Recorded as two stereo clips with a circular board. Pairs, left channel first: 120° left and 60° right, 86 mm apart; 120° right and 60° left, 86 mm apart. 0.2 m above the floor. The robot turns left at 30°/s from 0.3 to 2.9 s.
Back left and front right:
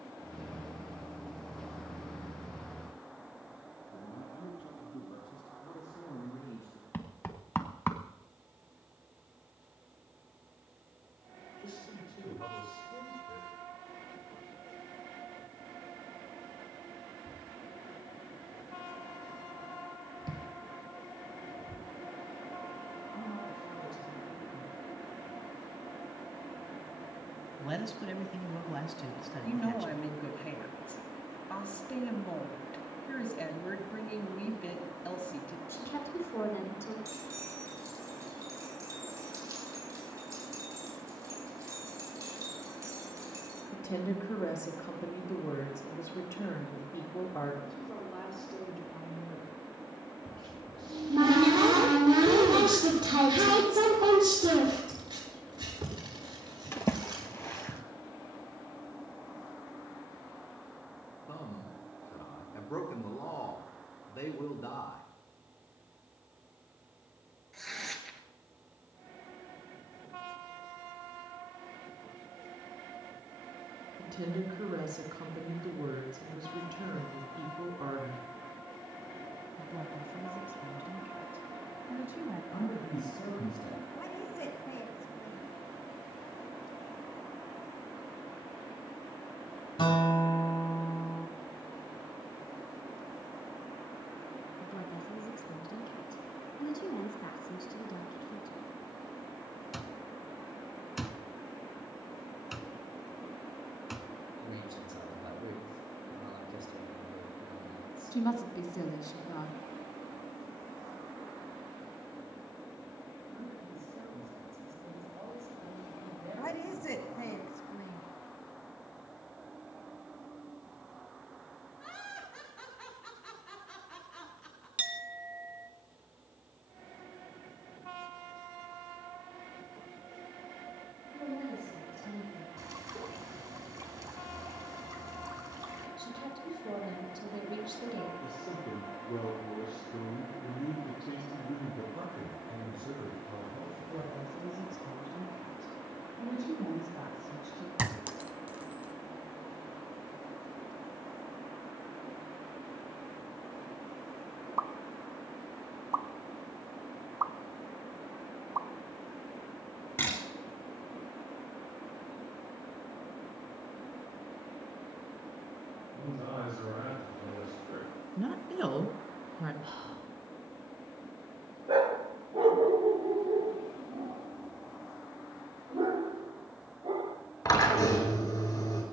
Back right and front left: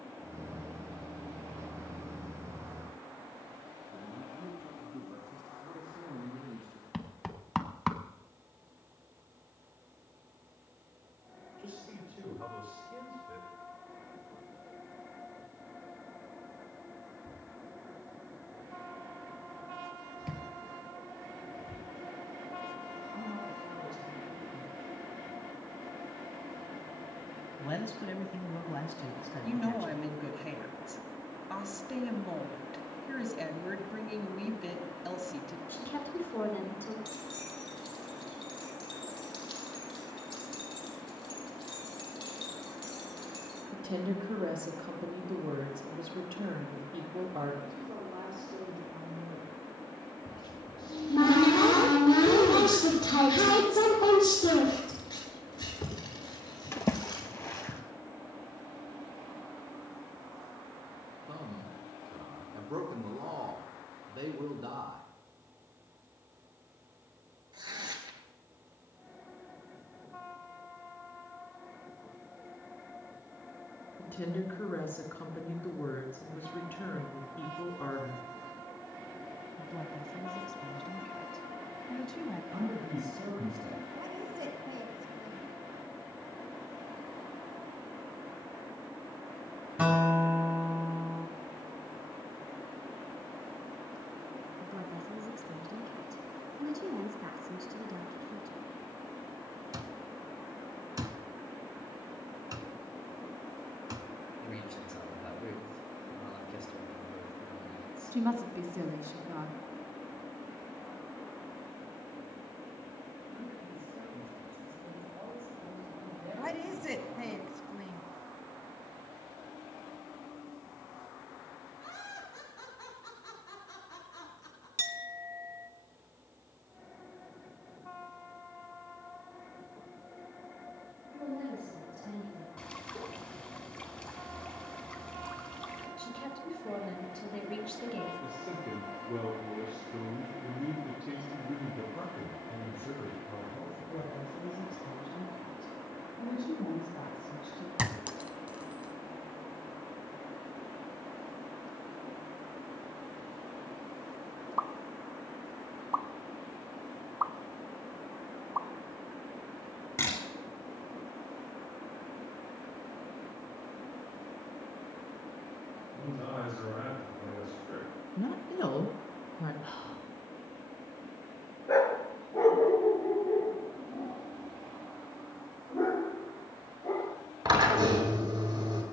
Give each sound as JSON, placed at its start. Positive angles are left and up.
{"t": 3.9, "sound": "a man speaking", "azimuth_deg": 115, "distance_m": 7.5}
{"t": 5.6, "sound": "a man speaking", "azimuth_deg": 70, "distance_m": 3.5}
{"t": 6.9, "sound": "knocking", "azimuth_deg": 155, "distance_m": 1.4}
{"t": 11.6, "sound": "a man speaking", "azimuth_deg": 130, "distance_m": 9.5}
{"t": 17.3, "sound": "a thud", "azimuth_deg": -25, "distance_m": 1.9}
{"t": 23.1, "sound": "a woman speaking", "azimuth_deg": 90, "distance_m": 7.0}
{"t": 27.6, "sound": "a man speaking", "azimuth_deg": -145, "distance_m": 1.2}
{"t": 29.4, "sound": "a woman speaking", "azimuth_deg": 140, "distance_m": 1.6}
{"t": 35.7, "sound": "a woman speaking", "azimuth_deg": 175, "distance_m": 3.0}
{"t": 37.0, "sound": "keys jangling", "azimuth_deg": -110, "distance_m": 5.0}
{"t": 43.7, "sound": "a woman speaking", "azimuth_deg": 65, "distance_m": 3.5}
{"t": 47.6, "sound": "a woman speaking", "azimuth_deg": 35, "distance_m": 4.0}
{"t": 50.2, "sound": "a cupboard door", "azimuth_deg": -90, "distance_m": 8.5}
{"t": 56.7, "sound": "a splash", "azimuth_deg": 180, "distance_m": 1.5}
{"t": 61.3, "sound": "a man speaking", "azimuth_deg": 65, "distance_m": 4.0}
{"t": 67.5, "sound": "tearing paper", "azimuth_deg": 35, "distance_m": 2.0}
{"t": 74.0, "sound": "a woman speaking", "azimuth_deg": -60, "distance_m": 2.5}
{"t": 79.6, "sound": "a woman speaking", "azimuth_deg": -50, "distance_m": 1.2}
{"t": 82.5, "sound": "a man speaking", "azimuth_deg": 95, "distance_m": 4.5}
{"t": 83.9, "sound": "a woman speaking", "azimuth_deg": 70, "distance_m": 2.5}
{"t": 89.8, "sound": "a guitar", "azimuth_deg": 130, "distance_m": 7.0}
{"t": 94.6, "sound": "a woman speaking", "azimuth_deg": 100, "distance_m": 2.0}
{"t": 99.7, "sound": "an alarm clock", "azimuth_deg": 30, "distance_m": 1.1}
{"t": 104.4, "sound": "a man speaking", "azimuth_deg": -40, "distance_m": 4.0}
{"t": 108.1, "sound": "a woman speaking", "azimuth_deg": 105, "distance_m": 2.0}
{"t": 113.3, "sound": "a man speaking", "azimuth_deg": -5, "distance_m": 9.5}
{"t": 116.4, "sound": "a woman speaking", "azimuth_deg": 140, "distance_m": 1.6}
{"t": 121.8, "sound": "laughter", "azimuth_deg": -160, "distance_m": 6.5}
{"t": 124.8, "sound": "a clink", "azimuth_deg": 10, "distance_m": 1.1}
{"t": 131.1, "sound": "a woman speaking", "azimuth_deg": 0, "distance_m": 7.5}
{"t": 132.6, "sound": "a bird", "azimuth_deg": -50, "distance_m": 2.0}
{"t": 136.0, "sound": "a woman speaking", "azimuth_deg": -45, "distance_m": 4.0}
{"t": 138.2, "sound": "a man speaking", "azimuth_deg": 130, "distance_m": 3.5}
{"t": 141.9, "sound": "a man speaking", "azimuth_deg": -55, "distance_m": 5.5}
{"t": 143.8, "sound": "a woman speaking", "azimuth_deg": -105, "distance_m": 6.5}
{"t": 147.8, "sound": "a clink", "azimuth_deg": 0, "distance_m": 0.8}
{"t": 154.6, "sound": "a pop", "azimuth_deg": -5, "distance_m": 0.7}
{"t": 160.0, "sound": "a camera shutter", "azimuth_deg": -175, "distance_m": 6.5}
{"t": 165.9, "sound": "a man speaking", "azimuth_deg": -30, "distance_m": 9.0}
{"t": 168.2, "sound": "a woman speaking", "azimuth_deg": -140, "distance_m": 2.0}
{"t": 169.6, "sound": "whispering", "azimuth_deg": -50, "distance_m": 5.5}
{"t": 171.7, "sound": "a dog barking", "azimuth_deg": -70, "distance_m": 1.1}
{"t": 177.4, "sound": "a drill", "azimuth_deg": 80, "distance_m": 4.0}